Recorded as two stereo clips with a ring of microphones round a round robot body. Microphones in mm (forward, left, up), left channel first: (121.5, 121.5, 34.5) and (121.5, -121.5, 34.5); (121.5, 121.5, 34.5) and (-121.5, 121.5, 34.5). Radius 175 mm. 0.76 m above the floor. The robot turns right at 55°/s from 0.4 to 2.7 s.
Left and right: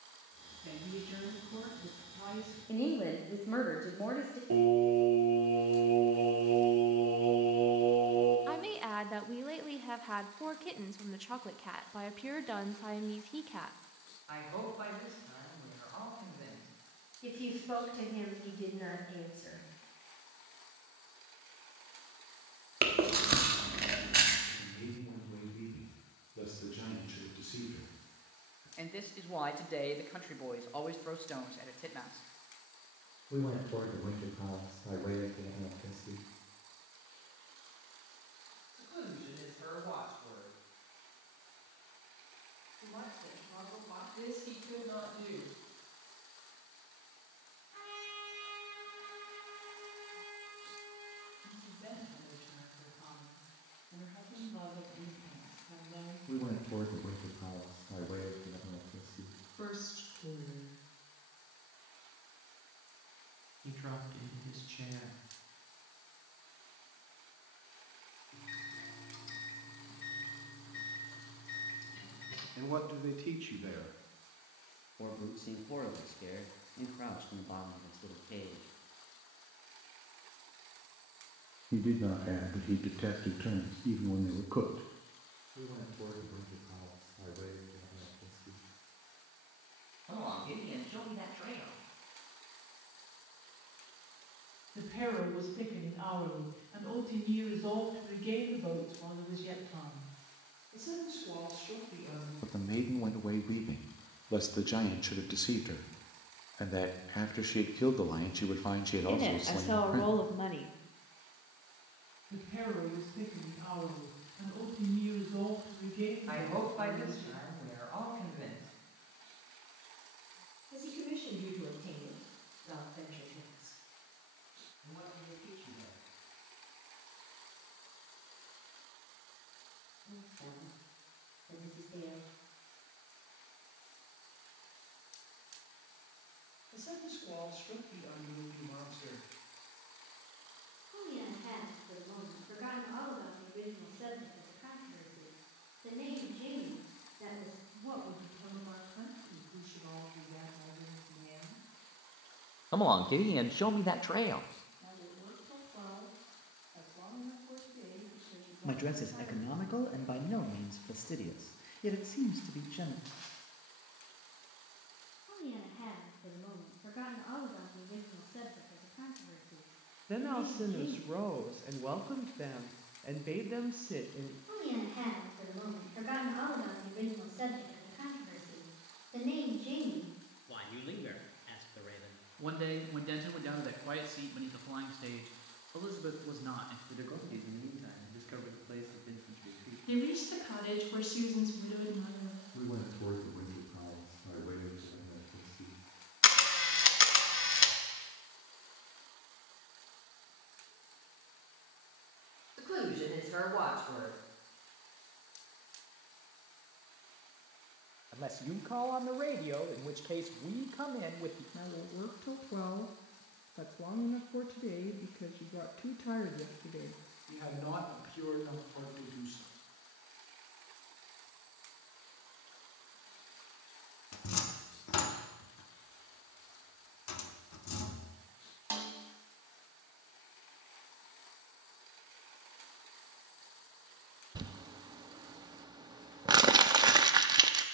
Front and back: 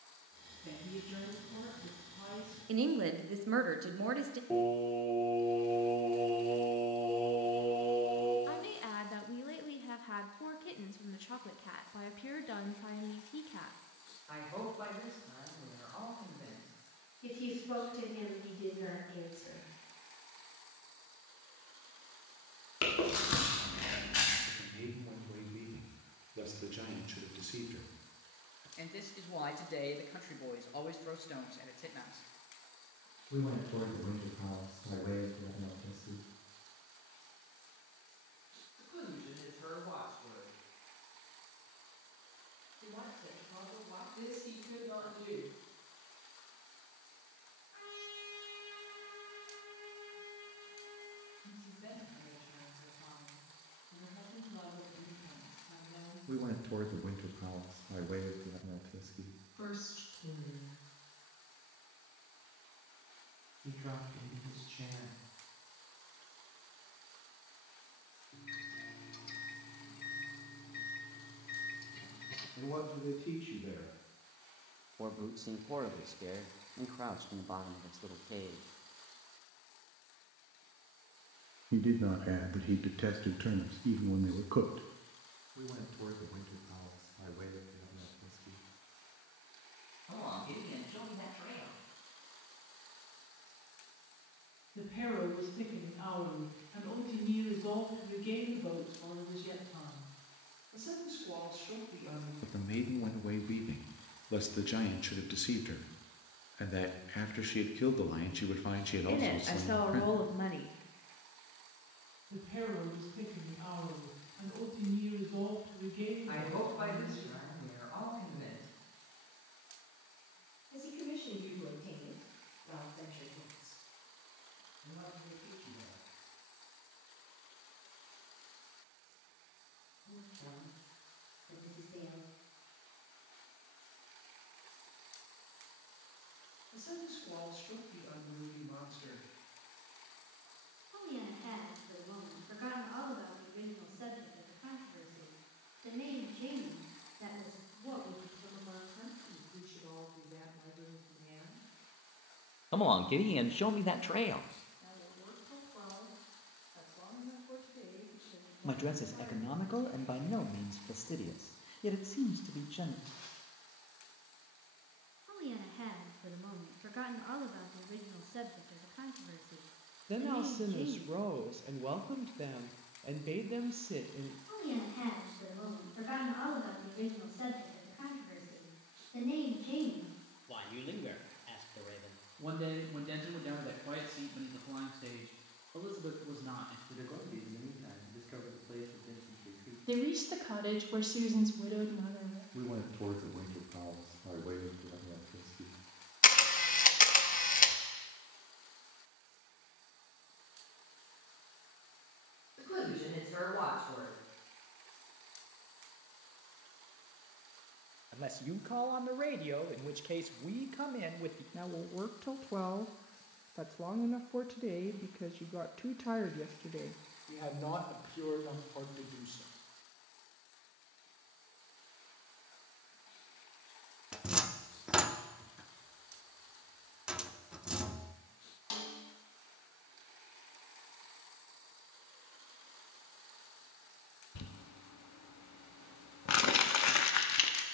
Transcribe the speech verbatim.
In England, this murder did more to st- I may add that we lately have had four kittens from the chocolate cat by a pure dun Siamese he-cat. I hope by this time we are all convinced. If you spoke to him, he did not answer. And gave more great weeping, lest the giant should have deceived her. And this is why today the country boys always throw stones at a titmouse. We went toward the winter palace by way of the Antiquity. Seclusion is her watchword. To what such Hufflepuff? This he could not do. Since you've been a commissioner for a time, and her husband's love of independence have known... We went toward the winter palace by way of the Antiquity. First period. He dropped into his chair. And what do they teach you there? Poor Boots seemed horribly scared and crouched in the bottom of its little cage. He did not add that he detested turnips even when they were cooked. We went toward the winter palace by way of the Antiquity. Come along, Giddy, and show me that trail. The peril was thickening hourly, and old Timmy resolved to regain the boats while there was yet time. The sudden squall struck the island. But the maiden went away weeping, lest the giant should have deceived her, and that after she had killed the lion, she would find she had also slain the prince. In it, I saw a roll of money. The peril was thickening hourly, and old Timmy resolved to regain the boats. I hope by this time we are all convinced. Has he commissioned you to obtain it? Ralph ventured to ask. And what do they teach you there? Oh, tell me, said Missus Dale. A sudden squall struck the unruly monster. Juliana had, for the moment, forgotten all about the original subject of the controversy. The name Jamie, that was what would become of our country if we should all forget our little man. Come along, Kitty, and show me that trail. I will work till twelve. That's long enough for today because... My dress is economical and by no means fastidious, yet it seems to be gentle. Juliana had, for the moment, forgotten all about the original subject of the controversy. Then Alcinous rose and welcomed them and bade them sit in... Juliana had, for the moment, forgotten all about the original subject of the controversy. The name Jamie... Why do you linger? Asked the raven. One day, when Denton went down to that quiet seat beneath the flying stage, Elizabeth was not interested. The Grundys, in the meantime, had discovered the place of Denton's retreat. They reached the cottage where Susan's widowed mother lived. We went toward the winter palace by way of the Antiquity. Seclusion is her watchword. Unless you call on the radio, in which case we come in with... Now we'll work till twelve. That's long enough for today because you got too tired yesterday. We had not a pure enough heart to do so.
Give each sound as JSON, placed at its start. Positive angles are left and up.
{"t": 0.6, "sound": "a woman speaking", "azimuth_deg": -125, "distance_m": 6.5}
{"t": 2.7, "sound": "a woman speaking", "azimuth_deg": 170, "distance_m": 1.0}
{"t": 4.5, "sound": "singing", "azimuth_deg": -90, "distance_m": 2.0}
{"t": 8.5, "sound": "a woman speaking", "azimuth_deg": 0, "distance_m": 0.9}
{"t": 14.3, "sound": "a man speaking", "azimuth_deg": -95, "distance_m": 3.5}
{"t": 17.2, "sound": "a woman speaking", "azimuth_deg": 5, "distance_m": 4.5}
{"t": 22.8, "sound": "chewing", "azimuth_deg": -40, "distance_m": 1.6}
{"t": 24.5, "sound": "a man speaking", "azimuth_deg": 140, "distance_m": 2.0}
{"t": 28.8, "sound": "a man speaking", "azimuth_deg": 10, "distance_m": 1.3}
{"t": 33.3, "sound": "a man speaking", "azimuth_deg": 15, "distance_m": 2.5}
{"t": 38.8, "sound": "a woman speaking", "azimuth_deg": -45, "distance_m": 3.5}
{"t": 42.8, "sound": "a woman speaking", "azimuth_deg": -120, "distance_m": 3.5}
{"t": 44.1, "sound": "a woman speaking", "azimuth_deg": -135, "distance_m": 4.0}
{"t": 47.7, "sound": "a trumpet", "azimuth_deg": 30, "distance_m": 6.5}
{"t": 51.4, "sound": "a woman speaking", "azimuth_deg": 5, "distance_m": 7.0}
{"t": 56.3, "sound": "a man speaking", "azimuth_deg": 155, "distance_m": 1.2}
{"t": 59.6, "sound": "a woman speaking", "azimuth_deg": 15, "distance_m": 6.5}
{"t": 63.6, "sound": "a woman speaking", "azimuth_deg": -115, "distance_m": 1.7}
{"t": 68.3, "sound": "a microwave", "azimuth_deg": 55, "distance_m": 1.4}
{"t": 72.6, "sound": "a man speaking", "azimuth_deg": -70, "distance_m": 1.5}
{"t": 75.0, "sound": "a man speaking", "azimuth_deg": 115, "distance_m": 1.0}
{"t": 81.7, "sound": "a man speaking", "azimuth_deg": -170, "distance_m": 0.6}
{"t": 85.5, "sound": "a man speaking", "azimuth_deg": -160, "distance_m": 1.7}
{"t": 90.1, "sound": "a man speaking", "azimuth_deg": -20, "distance_m": 4.5}
{"t": 94.8, "sound": "a woman speaking", "azimuth_deg": -15, "distance_m": 6.5}
{"t": 100.7, "sound": "a man speaking", "azimuth_deg": -155, "distance_m": 3.0}
{"t": 102.4, "sound": "a man speaking", "azimuth_deg": 20, "distance_m": 1.1}
{"t": 109.1, "sound": "a woman speaking", "azimuth_deg": 35, "distance_m": 1.3}
{"t": 112.3, "sound": "a woman speaking", "azimuth_deg": -155, "distance_m": 4.0}
{"t": 116.3, "sound": "a man speaking", "azimuth_deg": -5, "distance_m": 6.5}
{"t": 120.7, "sound": "a woman speaking", "azimuth_deg": -10, "distance_m": 5.5}
{"t": 124.8, "sound": "a man speaking", "azimuth_deg": -125, "distance_m": 5.0}
{"t": 130.1, "sound": "a woman speaking", "azimuth_deg": 30, "distance_m": 6.0}
{"t": 136.7, "sound": "a man speaking", "azimuth_deg": 30, "distance_m": 5.0}
{"t": 140.9, "sound": "a woman speaking", "azimuth_deg": -155, "distance_m": 3.0}
{"t": 147.7, "sound": "a woman speaking", "azimuth_deg": -95, "distance_m": 1.8}
{"t": 152.7, "sound": "a man speaking", "azimuth_deg": 35, "distance_m": 0.7}
{"t": 154.8, "sound": "a woman speaking", "azimuth_deg": -20, "distance_m": 5.5}
{"t": 158.6, "sound": "a man speaking", "azimuth_deg": 55, "distance_m": 1.1}
{"t": 163.1, "sound": "crushing", "azimuth_deg": 0, "distance_m": 6.0}
{"t": 165.3, "sound": "a woman speaking", "azimuth_deg": 160, "distance_m": 1.1}
{"t": 170.1, "sound": "a woman speaking", "azimuth_deg": -165, "distance_m": 0.7}
{"t": 174.5, "sound": "a woman speaking", "azimuth_deg": -30, "distance_m": 4.5}
{"t": 180.5, "sound": "a man speaking", "azimuth_deg": 60, "distance_m": 1.7}
{"t": 182.4, "sound": "a man speaking", "azimuth_deg": -115, "distance_m": 0.9}
{"t": 186.9, "sound": "a man speaking", "azimuth_deg": -95, "distance_m": 1.8}
{"t": 189.9, "sound": "a woman speaking", "azimuth_deg": 105, "distance_m": 2.0}
{"t": 192.5, "sound": "a man speaking", "azimuth_deg": 115, "distance_m": 1.6}
{"t": 196.2, "sound": "a camera shutter", "azimuth_deg": 55, "distance_m": 0.9}
{"t": 202.6, "sound": "a woman speaking", "azimuth_deg": -60, "distance_m": 2.5}
{"t": 208.1, "sound": "a man speaking", "azimuth_deg": -155, "distance_m": 0.5}
{"t": 211.5, "sound": "a woman speaking", "azimuth_deg": 90, "distance_m": 0.7}
{"t": 217.3, "sound": "a man speaking", "azimuth_deg": 70, "distance_m": 2.5}
{"t": 224.1, "sound": "a cupboard door", "azimuth_deg": 95, "distance_m": 0.7}
{"t": 228.7, "sound": "a snare drum", "azimuth_deg": -10, "distance_m": 2.0}
{"t": 234.3, "sound": "crumpling", "azimuth_deg": -15, "distance_m": 0.7}